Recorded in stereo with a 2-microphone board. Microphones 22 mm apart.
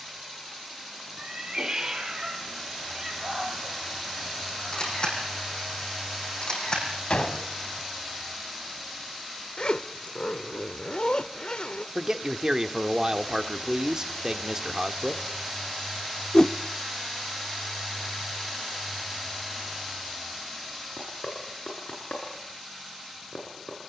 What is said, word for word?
Forget your theory for a while, Parker, please, begged Mister Hosbrook.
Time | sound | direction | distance
1.2 | a cat meowing | 35° right (ahead or behind) | 3 m
4.7 | a camera shutter | 40° left (ahead or behind) | 7 m
7.1 | a gunshot | 55° left (ahead or behind) | 2 m
9.6 | a zipper | 50° left (ahead or behind) | 0.9 m
11.9 | a man speaking | 30° right (ahead or behind) | 1.5 m
16.3 | a whoosh | 35° left (ahead or behind) | 0.8 m
21.0 | knocking | 80° left | 6.5 m